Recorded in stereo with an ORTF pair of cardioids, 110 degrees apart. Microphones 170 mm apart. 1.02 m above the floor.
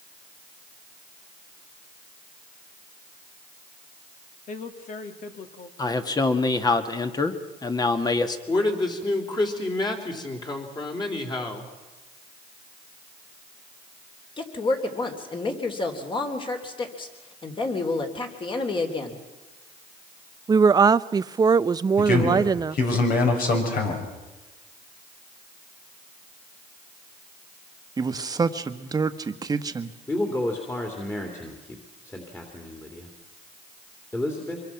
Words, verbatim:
They look very biblical. I have shown thee how to enter, and thou mayest... Where did this new Christy Mathewson come from, anyhow? Get to work at once, and make yourselves long, sharp sticks, and then we will attack the enemy again. We were off before it was more than light enough. He was a man of some talent. It was such a dirty kitchen. We will go as far as Meryton, said Catherine and Lydia. Elizabeth,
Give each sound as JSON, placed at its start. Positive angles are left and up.
{"t": 4.5, "sound": "a woman speaking", "azimuth_deg": 50, "distance_m": 2.5}
{"t": 5.8, "sound": "a man speaking", "azimuth_deg": 25, "distance_m": 1.9}
{"t": 8.5, "sound": "a man speaking", "azimuth_deg": 25, "distance_m": 4.0}
{"t": 14.4, "sound": "a woman speaking", "azimuth_deg": 30, "distance_m": 3.5}
{"t": 20.5, "sound": "a woman speaking", "azimuth_deg": -25, "distance_m": 0.5}
{"t": 22.0, "sound": "a man speaking", "azimuth_deg": 60, "distance_m": 6.0}
{"t": 28.0, "sound": "a man speaking", "azimuth_deg": -25, "distance_m": 1.4}
{"t": 30.1, "sound": "a man speaking", "azimuth_deg": 15, "distance_m": 3.0}